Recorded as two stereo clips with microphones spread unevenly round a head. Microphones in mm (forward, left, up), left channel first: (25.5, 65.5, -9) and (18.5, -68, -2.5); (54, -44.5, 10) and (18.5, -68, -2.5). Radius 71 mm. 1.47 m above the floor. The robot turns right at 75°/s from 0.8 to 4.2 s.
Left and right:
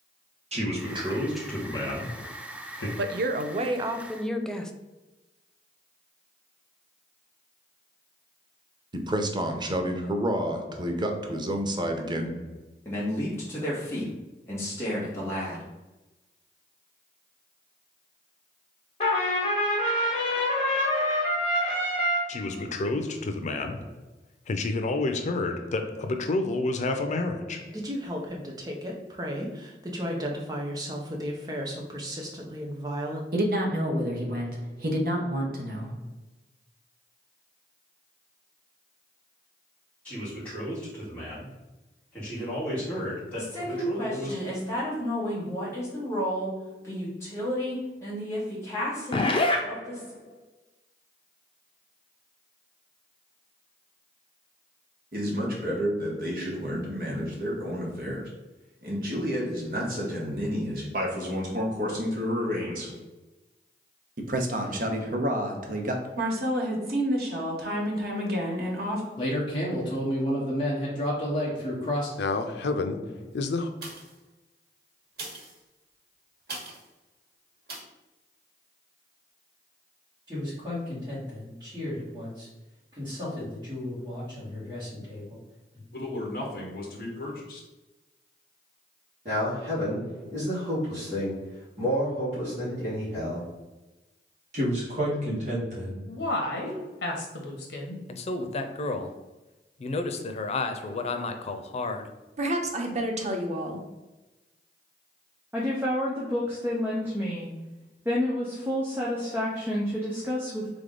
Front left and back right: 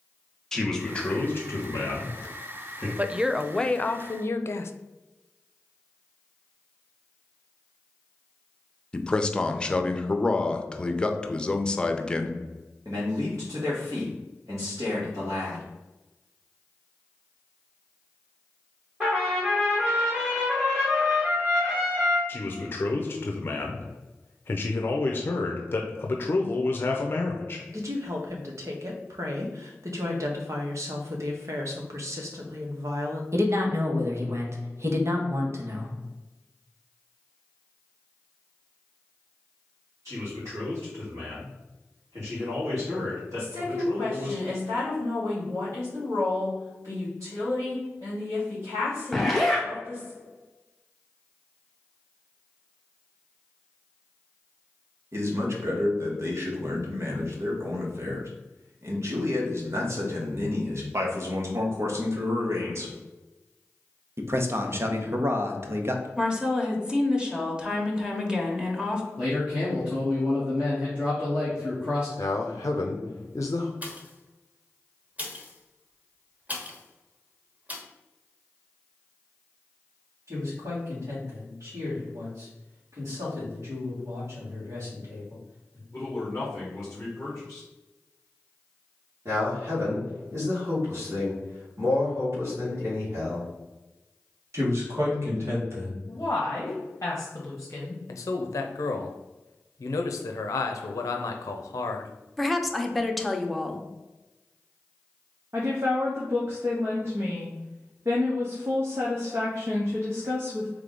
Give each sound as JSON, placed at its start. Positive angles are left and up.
{"t": 0.5, "sound": "a man speaking", "azimuth_deg": -45, "distance_m": 1.5}
{"t": 3.0, "sound": "a woman speaking", "azimuth_deg": -90, "distance_m": 0.5}
{"t": 8.9, "sound": "a man speaking", "azimuth_deg": -35, "distance_m": 0.7}
{"t": 12.8, "sound": "a man speaking", "azimuth_deg": 160, "distance_m": 1.6}
{"t": 19.0, "sound": "a trumpet", "azimuth_deg": 130, "distance_m": 1.6}
{"t": 22.3, "sound": "a man speaking", "azimuth_deg": 55, "distance_m": 0.5}
{"t": 27.7, "sound": "a woman speaking", "azimuth_deg": -160, "distance_m": 0.8}
{"t": 33.3, "sound": "a man speaking", "azimuth_deg": -130, "distance_m": 1.0}
{"t": 40.0, "sound": "a man speaking", "azimuth_deg": 170, "distance_m": 2.5}
{"t": 43.3, "sound": "a woman speaking", "azimuth_deg": 160, "distance_m": 2.5}
{"t": 49.1, "sound": "a zipper", "azimuth_deg": 90, "distance_m": 0.7}
{"t": 55.1, "sound": "a man speaking", "azimuth_deg": -130, "distance_m": 1.5}
{"t": 60.9, "sound": "a man speaking", "azimuth_deg": -130, "distance_m": 1.3}
{"t": 64.2, "sound": "a man speaking", "azimuth_deg": -115, "distance_m": 0.8}
{"t": 66.2, "sound": "a woman speaking", "azimuth_deg": -80, "distance_m": 1.2}
{"t": 69.2, "sound": "a man speaking", "azimuth_deg": 145, "distance_m": 1.0}
{"t": 72.2, "sound": "a man speaking", "azimuth_deg": 80, "distance_m": 0.5}
{"t": 73.8, "sound": "a pop", "azimuth_deg": -90, "distance_m": 1.3}
{"t": 80.3, "sound": "a man speaking", "azimuth_deg": -160, "distance_m": 2.0}
{"t": 85.9, "sound": "a man speaking", "azimuth_deg": 115, "distance_m": 1.1}
{"t": 89.2, "sound": "a man speaking", "azimuth_deg": -140, "distance_m": 2.0}
{"t": 94.5, "sound": "a man speaking", "azimuth_deg": -140, "distance_m": 1.9}
{"t": 96.1, "sound": "a woman speaking", "azimuth_deg": 100, "distance_m": 1.2}
{"t": 98.1, "sound": "a man speaking", "azimuth_deg": 45, "distance_m": 0.6}
{"t": 102.4, "sound": "a woman speaking", "azimuth_deg": -50, "distance_m": 0.9}
{"t": 105.5, "sound": "a woman speaking", "azimuth_deg": -170, "distance_m": 0.7}